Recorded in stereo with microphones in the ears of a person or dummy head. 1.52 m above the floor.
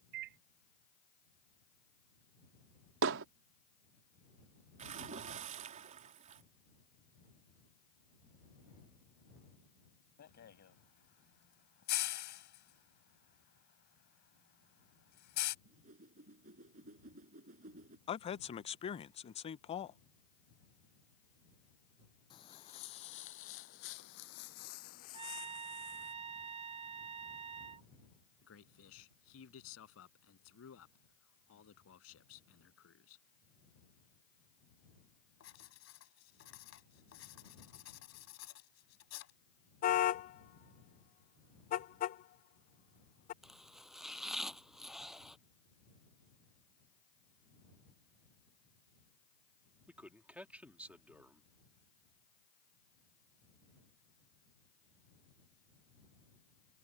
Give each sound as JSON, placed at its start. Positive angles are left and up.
{"t": 0.1, "sound": "a microwave", "side_deg": -55}
{"t": 3.0, "sound": "hammering", "side_deg": -65}
{"t": 4.8, "sound": "a splash", "side_deg": -45}
{"t": 10.2, "sound": "a rattle", "side_deg": 60}
{"t": 15.7, "sound": "a whoosh", "side_deg": -50}
{"t": 18.1, "sound": "a man speaking", "side_deg": 30}
{"t": 22.3, "sound": "footsteps", "side_deg": 25}
{"t": 25.1, "sound": "a trumpet", "side_deg": -35}
{"t": 28.4, "sound": "a man speaking", "side_deg": 80}
{"t": 35.4, "sound": "writing", "side_deg": 80}
{"t": 39.8, "sound": "a car horn", "side_deg": 45}
{"t": 43.4, "sound": "chopping", "side_deg": -5}
{"t": 49.9, "sound": "a man speaking", "side_deg": -10}